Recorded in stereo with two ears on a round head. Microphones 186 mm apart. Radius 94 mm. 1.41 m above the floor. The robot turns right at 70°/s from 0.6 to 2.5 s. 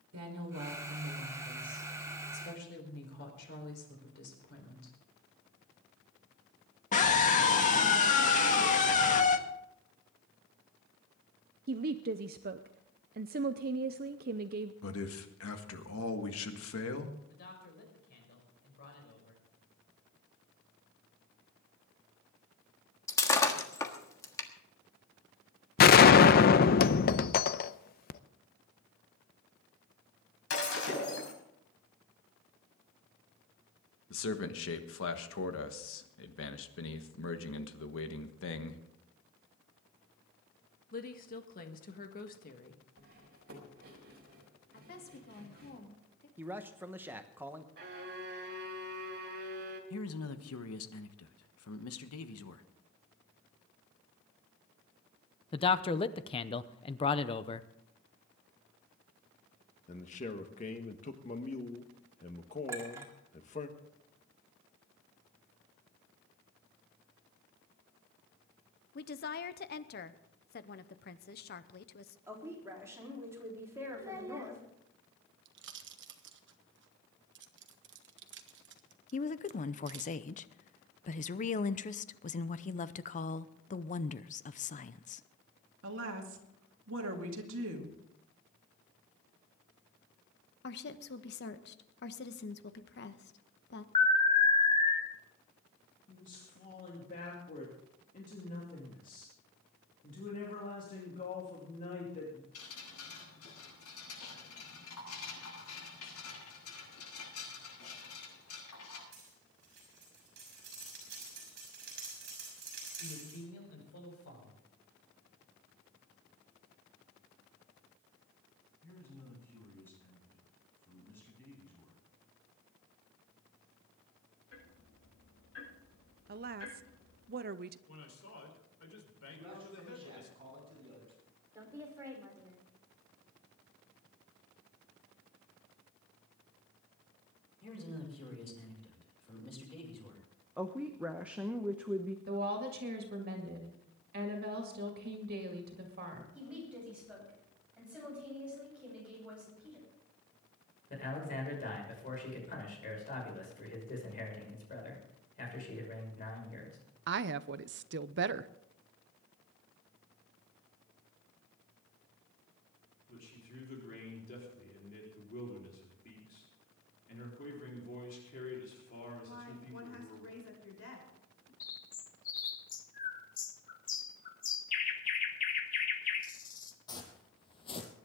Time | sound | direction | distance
0.1 | a woman speaking | 85° right | 4.5 m
6.9 | a scream | 40° left (ahead or behind) | 1.9 m
11.7 | a woman speaking | 45° right (ahead or behind) | 0.5 m
14.8 | a man speaking | 70° left (ahead or behind) | 1.7 m
17.3 | a man speaking | 55° left (ahead or behind) | 5.5 m
23.1 | breaking glass | 15° left (ahead or behind) | 1.4 m
25.8 | a gunshot | 45° left (ahead or behind) | 0.6 m
30.5 | breaking glass | 80° left | 5.5 m
34.1 | a man speaking | 75° left (ahead or behind) | 1.4 m
40.9 | a woman speaking | 45° left (ahead or behind) | 1.6 m
43.0 | cutlery clinking | 50° right (ahead or behind) | 4 m
44.7 | a woman speaking | 45° left (ahead or behind) | 3 m
46.4 | a man speaking | 10° right (ahead or behind) | 1.1 m
47.8 | a violin | 55° right (ahead or behind) | 2 m
49.9 | a man speaking | 80° left | 1.1 m
55.5 | a man speaking | 25° left (ahead or behind) | 0.6 m
59.9 | a man speaking | 35° left (ahead or behind) | 1.4 m
62.7 | a clink | 15° right (ahead or behind) | 1.9 m
69.0 | a woman speaking | 45° left (ahead or behind) | 0.8 m
72.3 | a woman speaking | 15° right (ahead or behind) | 4 m
74.0 | a child speaking | 15° right (ahead or behind) | 2 m
75.5 | a pop | 60° right (ahead or behind) | 1.2 m
79.1 | a woman speaking | 40° left (ahead or behind) | 0.7 m
85.8 | a woman speaking | 70° right (ahead or behind) | 2.5 m
90.6 | a woman speaking | 50° left (ahead or behind) | 1.0 m
94.0 | an alarm | 30° left (ahead or behind) | 2 m
96.1 | a woman speaking | 40° left (ahead or behind) | 2.5 m
102.5 | dripping | 85° left | 9.5 m
109.1 | cutlery clinking | 55° right (ahead or behind) | 6 m
113.0 | a man speaking | 70° left (ahead or behind) | 8.5 m
118.8 | a man speaking | 10° left (ahead or behind) | 9 m
124.5 | ticking | 75° left (ahead or behind) | 8 m
126.3 | a woman speaking | 50° right (ahead or behind) | 0.6 m
127.9 | a man speaking | 70° left (ahead or behind) | 4 m
129.3 | a man speaking | 25° right (ahead or behind) | 9.5 m
131.6 | a woman speaking | 15° right (ahead or behind) | 4 m
137.6 | a man speaking | 25° left (ahead or behind) | 5.5 m
140.6 | a woman speaking | 5° right (ahead or behind) | 0.9 m
142.3 | a woman speaking | 45° right (ahead or behind) | 2 m
146.3 | a woman speaking | 5° right (ahead or behind) | 10 m
150.9 | a man speaking | 45° left (ahead or behind) | 6 m
157.1 | a woman speaking | 60° right (ahead or behind) | 0.6 m
163.1 | a man speaking | 50° left (ahead or behind) | 4 m
169.2 | a woman speaking | 75° left (ahead or behind) | 6 m
171.6 | a bird | 40° left (ahead or behind) | 1.3 m
176.9 | footsteps | 20° left (ahead or behind) | 2.5 m